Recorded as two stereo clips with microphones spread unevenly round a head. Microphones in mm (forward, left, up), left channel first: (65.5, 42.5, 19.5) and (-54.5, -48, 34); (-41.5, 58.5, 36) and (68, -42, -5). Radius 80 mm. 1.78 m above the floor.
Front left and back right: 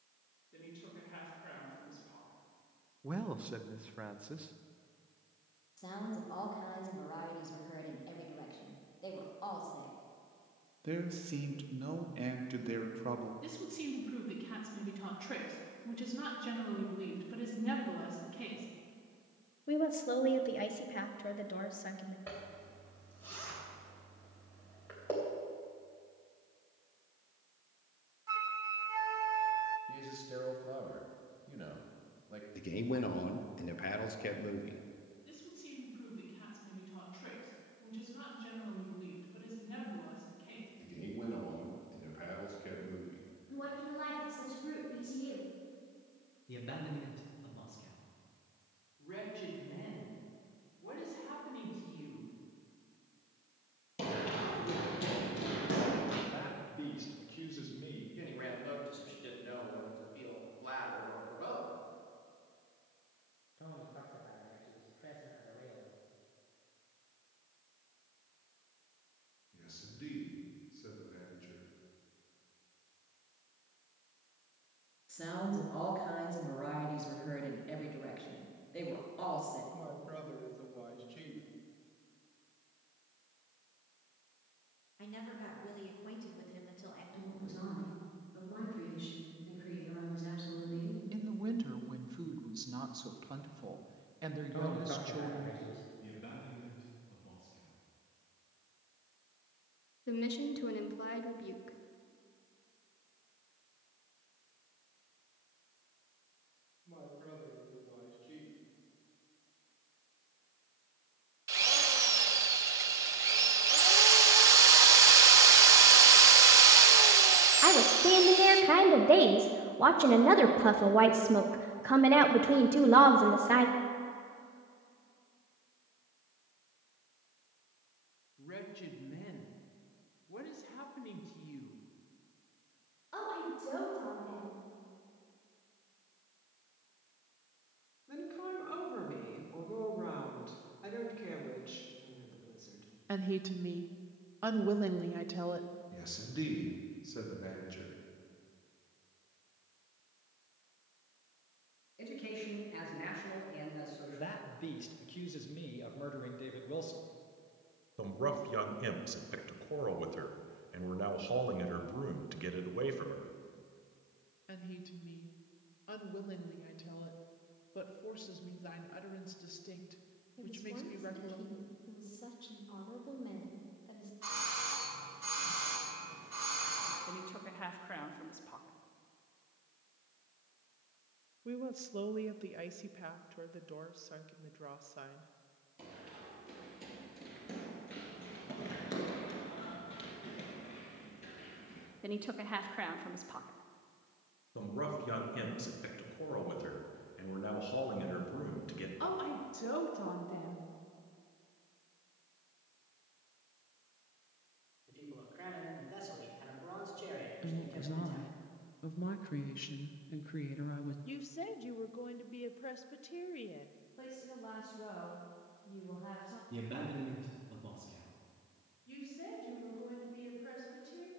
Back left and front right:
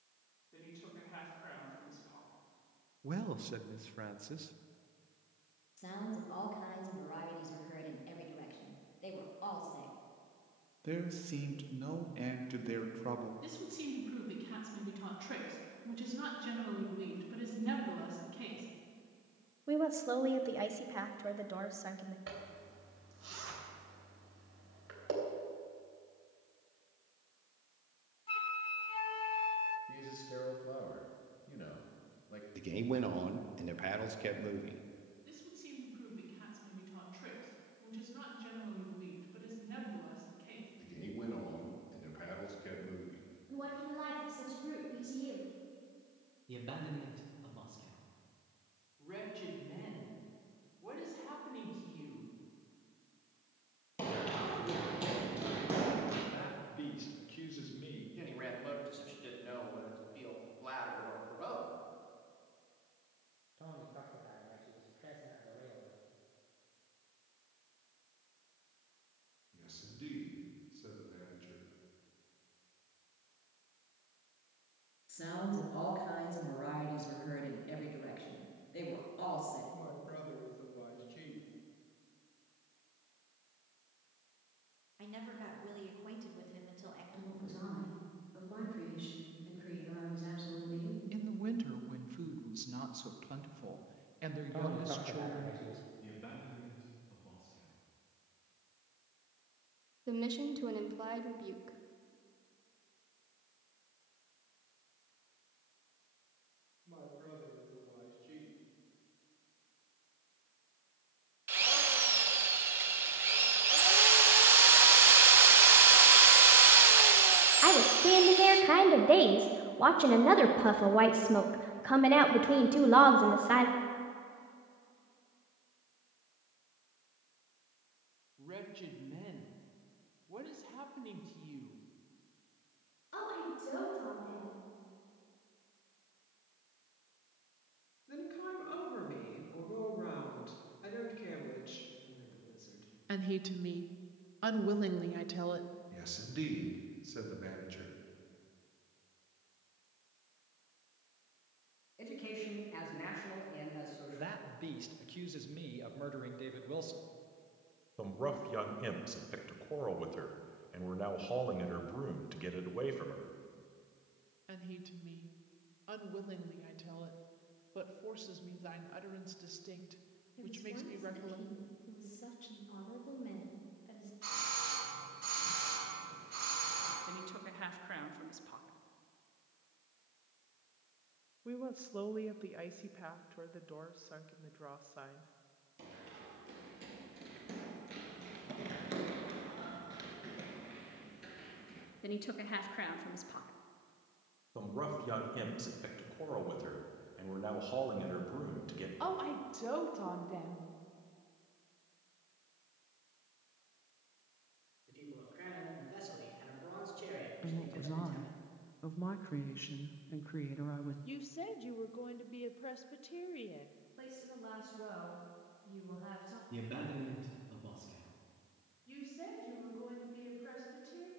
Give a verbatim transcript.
Then he took a half crown from his pocket. "Well," said Miss Frances, Sounds of all kinds and varieties were heard in every direction. They were all sick. There seemed no end to their trouble. This would seem to prove that cats may be taught tricks, which is not generally believed, but is nevertheless the case. We walked slowly up the icy path toward the door sunk in the She's a sterile flower. You know, like The game went on, and the paddles kept moving. This would seem to prove that cats may be taught tricks, which is not generally believed, but is nevertheless the case. the game went on, and the paddles kept moving. And what in life did such a brute do to you? The abandonment of Moscow. Wretched men, what is happening to you? That beast accuses me. Jenny Wren looked as if she didn't know whether to feel flattered or provoked. Tom talks about it like he was present on the railway. Yes, indeed, said the manager. Sounds of all kinds and varieties were heard in every direction. They were all sick. My brother is a wise chief. I never got really acquainted with him until I. And what was I? Of my creation and creator, I was absolute being. In the winter, when food was not so plentiful, and their Tom youngest talks about it children like he was. The abandonment of Moscow. Submission to an implied rebuke. My brother is a wise chief. I was standing there kind of dazed, watching another puff of white smoke coming out between two logs in the side. Wretched men, what is happening to you? Oh, I dote on him. Then climb over me or go around. I don't care which, murmured the lizard. And he to me, unwillingly I tell it. Yes, indeed, said the manager. Education as national and as social. That beast accuses me of murdering David Wilson. Some rough young imps had picked a quarrel with her, and were now hauling at her broom to get it away from her. And he to me, unwillingly I tell it, but forces me thine utterance distinct, I which makes me recollect. The king, who was such an honorable man, that is. Then he took a half crown from his pocket. We walked slowly up the icy path toward the door sunk in the dross side. Then he took a half crown from his pocket. Some rough young imps had picked a quarrel with her, and were now hauling at her broom to get. Oh, I dote on them. The people of Crannon and Thessaly had a bronze chariot which and they kept in the I? temple. Of my creation and creator, I was. You said you were going to be a Presbyterian. Place in the last row. You will have time. The abandonment of Moscow. You said you were going to be a Presbyterian.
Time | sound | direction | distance
0.5 | a woman speaking | 70° left | 4.5 m
3.0 | a man speaking | 75° right | 0.6 m
5.8 | a woman speaking | 105° left | 1.8 m
10.8 | a man speaking | 100° right | 1.0 m
13.4 | a woman speaking | 50° right | 3.5 m
19.7 | a woman speaking | 40° left | 0.8 m
22.3 | a zipper | 45° right | 3 m
28.3 | a flute | 160° left | 0.5 m
29.9 | a man speaking | 155° left | 1.3 m
32.5 | a man speaking | straight ahead | 0.9 m
35.2 | a woman speaking | 15° right | 4.5 m
40.8 | a man speaking | 75° left | 3 m
43.5 | a woman speaking | 30° left | 3 m
46.5 | a man speaking | 15° left | 1.9 m
49.0 | a man speaking | 50° left | 5.5 m
54.0 | running footsteps | 80° left | 2.5 m
56.3 | a man speaking | 110° left | 2.0 m
58.1 | a man speaking | 55° left | 3.5 m
63.6 | a man speaking | straight ahead | 1.8 m
69.5 | a man speaking | 10° left | 3.5 m
75.1 | a woman speaking | 120° left | 4 m
79.7 | a woman speaking | 130° left | 2.0 m
85.0 | a woman speaking | straight ahead | 2.5 m
87.1 | a woman speaking | 40° left | 4.5 m
91.1 | a woman speaking | 90° right | 1.0 m
94.5 | a man speaking | 25° left | 1.4 m
96.0 | a man speaking | 65° left | 2.5 m
100.1 | a woman speaking | 20° left | 1.0 m
106.8 | a woman speaking | 10° right | 4 m
111.5 | a drill | 140° right | 0.6 m
117.6 | a woman speaking | 155° right | 0.7 m
128.4 | a man speaking | 15° left | 1.1 m
133.1 | a woman speaking | 105° left | 4 m
138.1 | a woman speaking | 115° left | 2.0 m
143.1 | a woman speaking | 70° right | 0.8 m
145.9 | a man speaking | 30° right | 2.0 m
152.0 | a man speaking | 65° left | 2.5 m
154.2 | a man speaking | 5° right | 1.1 m
158.0 | a man speaking | 135° right | 1.1 m
164.5 | a woman speaking | straight ahead | 1.0 m
170.4 | a woman speaking | 100° left | 2.0 m
174.2 | a doorbell | 70° right | 3.5 m
177.1 | a woman speaking | 40° right | 1.2 m
181.4 | a woman speaking | 135° right | 0.5 m
185.8 | running footsteps | 65° right | 3 m
192.0 | a woman speaking | 140° left | 0.7 m
194.6 | a man speaking | 25° left | 1.9 m
199.0 | a woman speaking | 45° left | 1.7 m
204.9 | a man speaking | 75° right | 4 m
207.4 | a woman speaking | 70° left | 0.8 m
211.1 | a woman speaking | 85° left | 0.5 m
214.0 | a woman speaking | 30° right | 1.7 m
216.5 | a man speaking | 90° right | 3.5 m
218.9 | a woman speaking | 60° left | 5 m